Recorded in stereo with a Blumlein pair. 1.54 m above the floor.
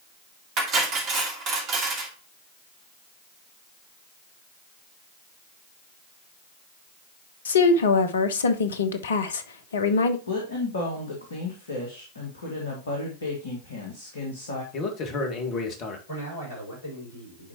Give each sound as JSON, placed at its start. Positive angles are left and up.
{"t": 0.6, "sound": "cutlery clinking", "azimuth_deg": -35, "distance_m": 2.5}
{"t": 7.5, "sound": "a woman speaking", "azimuth_deg": 65, "distance_m": 1.0}
{"t": 10.3, "sound": "a woman speaking", "azimuth_deg": 70, "distance_m": 1.9}
{"t": 14.7, "sound": "a man speaking", "azimuth_deg": 35, "distance_m": 2.0}
{"t": 16.1, "sound": "a man speaking", "azimuth_deg": 60, "distance_m": 5.5}